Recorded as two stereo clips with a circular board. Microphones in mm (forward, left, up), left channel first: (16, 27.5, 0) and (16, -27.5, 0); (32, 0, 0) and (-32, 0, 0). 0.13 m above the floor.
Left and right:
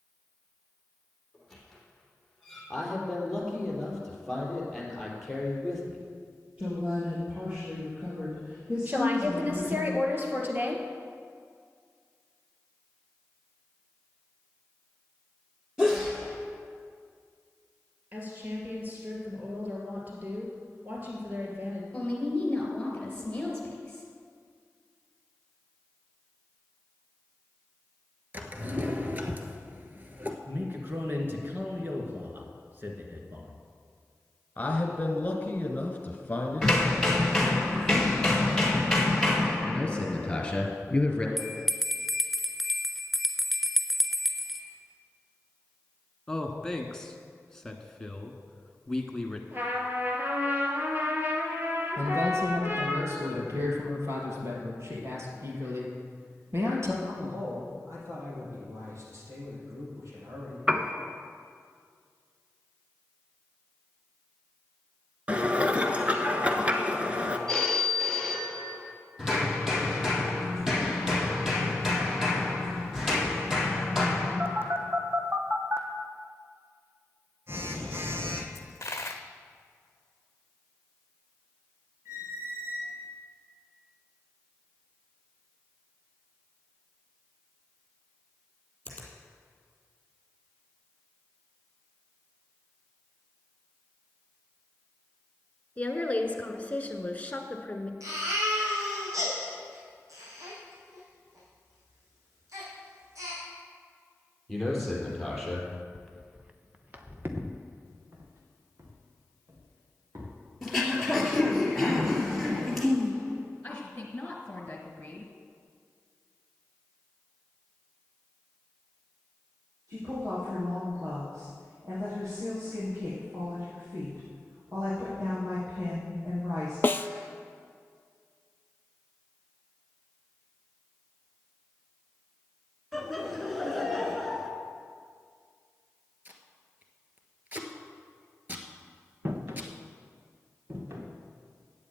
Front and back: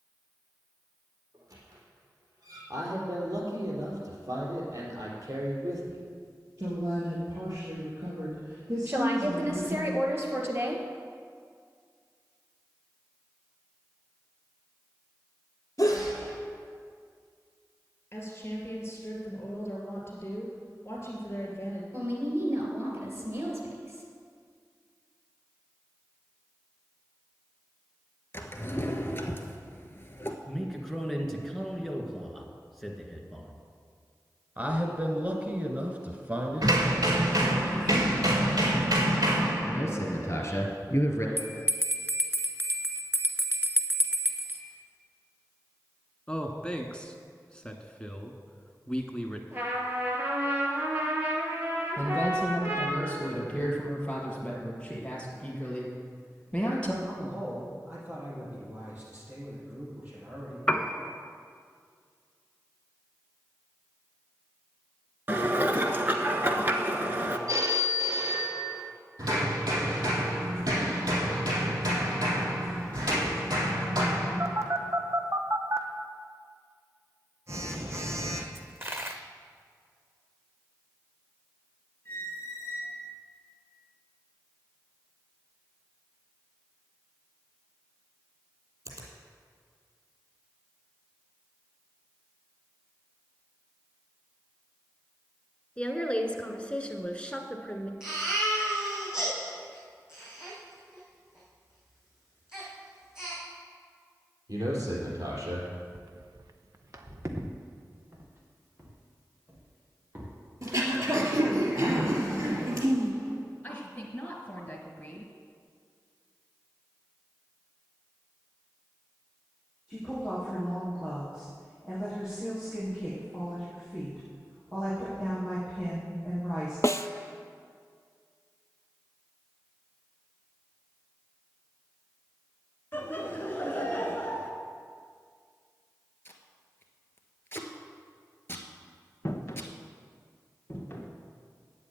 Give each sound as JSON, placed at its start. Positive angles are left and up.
{"t": 1.3, "sound": "a squeak", "azimuth_deg": 175, "distance_m": 3.5}
{"t": 2.7, "sound": "a man speaking", "azimuth_deg": 175, "distance_m": 3.5}
{"t": 6.6, "sound": "a woman speaking", "azimuth_deg": -155, "distance_m": 3.5}
{"t": 8.9, "sound": "a woman speaking", "azimuth_deg": -140, "distance_m": 2.0}
{"t": 15.8, "sound": "a sneeze", "azimuth_deg": -10, "distance_m": 1.9}
{"t": 18.1, "sound": "a woman speaking", "azimuth_deg": -40, "distance_m": 3.0}
{"t": 21.9, "sound": "a woman speaking", "azimuth_deg": 160, "distance_m": 2.5}
{"t": 28.3, "sound": "a drawer", "azimuth_deg": -40, "distance_m": 1.1}
{"t": 30.5, "sound": "a man speaking", "azimuth_deg": -90, "distance_m": 1.9}
{"t": 34.6, "sound": "a man speaking", "azimuth_deg": 130, "distance_m": 1.6}
{"t": 36.6, "sound": "hammering", "azimuth_deg": 175, "distance_m": 4.5}
{"t": 39.6, "sound": "a man speaking", "azimuth_deg": 25, "distance_m": 1.9}
{"t": 41.4, "sound": "a bell", "azimuth_deg": 180, "distance_m": 1.2}
{"t": 46.3, "sound": "a man speaking", "azimuth_deg": 35, "distance_m": 1.1}
{"t": 49.5, "sound": "a trumpet", "azimuth_deg": -130, "distance_m": 2.0}
{"t": 52.0, "sound": "a man speaking", "azimuth_deg": -70, "distance_m": 3.0}
{"t": 57.0, "sound": "a man speaking", "azimuth_deg": -120, "distance_m": 4.0}
{"t": 60.7, "sound": "a piano", "azimuth_deg": -55, "distance_m": 0.8}
{"t": 65.3, "sound": "dishes clattering", "azimuth_deg": -145, "distance_m": 0.9}
{"t": 67.5, "sound": "a phone ringing", "azimuth_deg": 170, "distance_m": 1.5}
{"t": 69.2, "sound": "hammering", "azimuth_deg": -175, "distance_m": 4.0}
{"t": 74.4, "sound": "a phone buzzing", "azimuth_deg": -135, "distance_m": 1.3}
{"t": 78.5, "sound": "a dropped coin", "azimuth_deg": 130, "distance_m": 1.0}
{"t": 82.0, "sound": "a squeak", "azimuth_deg": -55, "distance_m": 2.5}
{"t": 88.8, "sound": "a finger snap", "azimuth_deg": 150, "distance_m": 3.0}
{"t": 95.8, "sound": "a woman speaking", "azimuth_deg": 55, "distance_m": 1.2}
{"t": 98.0, "sound": "a baby crying", "azimuth_deg": -100, "distance_m": 4.5}
{"t": 104.5, "sound": "a man speaking", "azimuth_deg": 180, "distance_m": 4.0}
{"t": 106.0, "sound": "footsteps", "azimuth_deg": 155, "distance_m": 0.7}
{"t": 110.6, "sound": "throat clearing", "azimuth_deg": 180, "distance_m": 3.0}
{"t": 113.6, "sound": "a woman speaking", "azimuth_deg": 40, "distance_m": 1.5}
{"t": 119.9, "sound": "a woman speaking", "azimuth_deg": -100, "distance_m": 5.5}
{"t": 126.8, "sound": "a snare drum", "azimuth_deg": 35, "distance_m": 0.5}
{"t": 132.9, "sound": "laughter", "azimuth_deg": 0, "distance_m": 1.3}
{"t": 136.2, "sound": "tape being pulled", "azimuth_deg": -40, "distance_m": 1.3}
{"t": 139.2, "sound": "footsteps", "azimuth_deg": -45, "distance_m": 1.3}